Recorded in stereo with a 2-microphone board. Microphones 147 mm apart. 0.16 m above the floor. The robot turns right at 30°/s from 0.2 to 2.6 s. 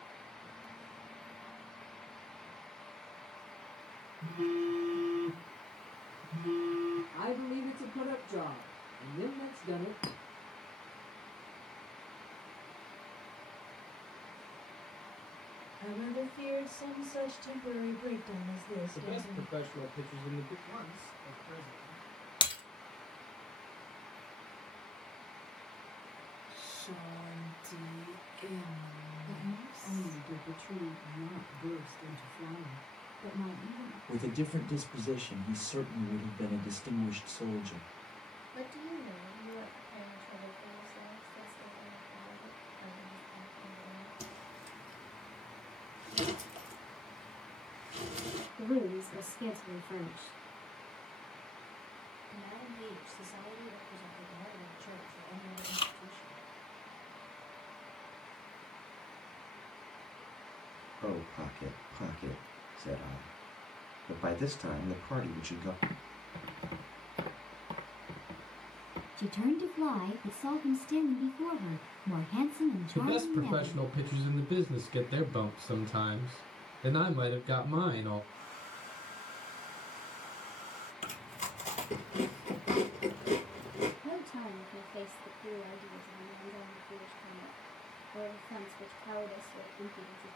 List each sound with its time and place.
4.2 s a phone buzzing: 50° right (ahead or behind), 1.1 m
7.1 s a woman speaking: 35° left (ahead or behind), 1.6 m
10.0 s a clink: 15° left (ahead or behind), 0.8 m
15.8 s a woman speaking: 30° left (ahead or behind), 2.5 m
18.9 s a man speaking: 40° left (ahead or behind), 3 m
20.6 s a man speaking: 10° right (ahead or behind), 1.4 m
22.4 s breaking glass: 35° left (ahead or behind), 1.1 m
26.5 s a woman speaking: 50° left (ahead or behind), 3 m
29.3 s a woman speaking: 10° right (ahead or behind), 1.1 m
34.1 s a man speaking: 45° left (ahead or behind), 3 m
38.5 s a woman speaking: 35° left (ahead or behind), 1.8 m
44.2 s a whoosh: 45° right (ahead or behind), 1.1 m
48.6 s a woman speaking: 15° right (ahead or behind), 1.6 m
52.3 s a woman speaking: 45° left (ahead or behind), 2.5 m
55.6 s chewing: 40° left (ahead or behind), 0.7 m
61.0 s a man speaking: 5° left (ahead or behind), 1.7 m
65.8 s typing on a keyboard: 30° right (ahead or behind), 0.5 m
69.2 s a woman speaking: 10° left (ahead or behind), 1.1 m
73.0 s a man speaking: 35° right (ahead or behind), 1.3 m
78.3 s a hair dryer: 40° left (ahead or behind), 2.5 m
81.0 s chewing: 55° left (ahead or behind), 1.4 m
84.0 s a woman speaking: 35° left (ahead or behind), 3.5 m